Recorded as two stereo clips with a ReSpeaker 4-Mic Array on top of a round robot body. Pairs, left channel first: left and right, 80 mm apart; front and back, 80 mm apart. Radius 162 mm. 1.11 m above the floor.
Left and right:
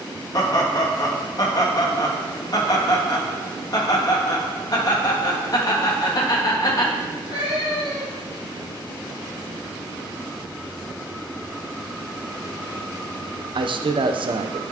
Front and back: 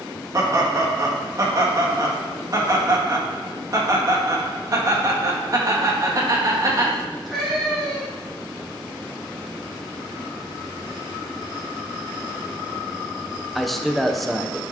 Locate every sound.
0.3 s laughter: 130° left, 1.6 m
7.0 s a cat meowing: 90° right, 0.8 m
13.6 s a man speaking: 90° right, 0.6 m